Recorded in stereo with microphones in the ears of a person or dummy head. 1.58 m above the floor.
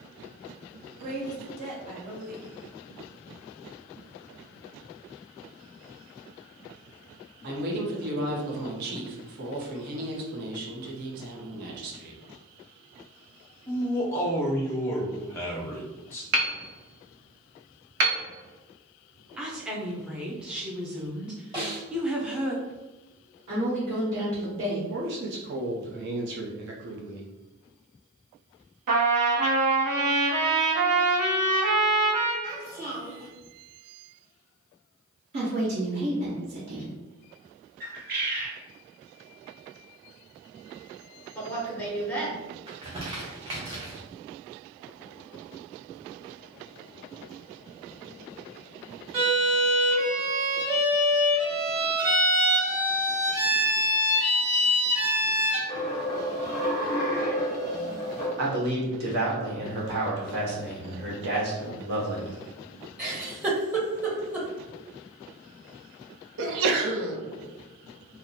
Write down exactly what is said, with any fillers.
Graves dead, I believe. I'm waiting for the arrival of my chief before offering any explanation to the examining magistrate. Who are your parents? At any rate, she resumed, you have heard... I'm only going down to the bay. Parsons called, I answered accurately. Halfway to New Haven, said David. But what could they do then? I believe devoutly in her power to fascinate and her dazzling loveliness.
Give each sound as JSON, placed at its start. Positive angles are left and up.
{"t": 1.0, "sound": "a woman speaking", "side_deg": -55, "distance_m": 1.2}
{"t": 7.4, "sound": "a woman speaking", "side_deg": -55, "distance_m": 1.0}
{"t": 13.7, "sound": "a man speaking", "side_deg": 15, "distance_m": 0.8}
{"t": 16.3, "sound": "hammering", "side_deg": -65, "distance_m": 1.1}
{"t": 19.4, "sound": "a woman speaking", "side_deg": -5, "distance_m": 0.5}
{"t": 21.5, "sound": "a snare drum", "side_deg": -25, "distance_m": 1.8}
{"t": 23.5, "sound": "a woman speaking", "side_deg": -45, "distance_m": 1.5}
{"t": 24.9, "sound": "a man speaking", "side_deg": -60, "distance_m": 0.7}
{"t": 28.9, "sound": "a trumpet", "side_deg": -50, "distance_m": 1.0}
{"t": 32.4, "sound": "a child speaking", "side_deg": -15, "distance_m": 0.9}
{"t": 35.3, "sound": "a woman speaking", "side_deg": -60, "distance_m": 1.2}
{"t": 37.8, "sound": "a bird", "side_deg": -45, "distance_m": 0.6}
{"t": 41.4, "sound": "a woman speaking", "side_deg": 5, "distance_m": 0.9}
{"t": 42.7, "sound": "crumpling", "side_deg": -30, "distance_m": 0.9}
{"t": 49.1, "sound": "a violin", "side_deg": -30, "distance_m": 1.8}
{"t": 55.7, "sound": "a dropped coin", "side_deg": 20, "distance_m": 1.0}
{"t": 58.4, "sound": "a man speaking", "side_deg": -65, "distance_m": 1.3}
{"t": 63.0, "sound": "a giggle", "side_deg": -10, "distance_m": 1.1}
{"t": 66.4, "sound": "a sneeze", "side_deg": -70, "distance_m": 0.8}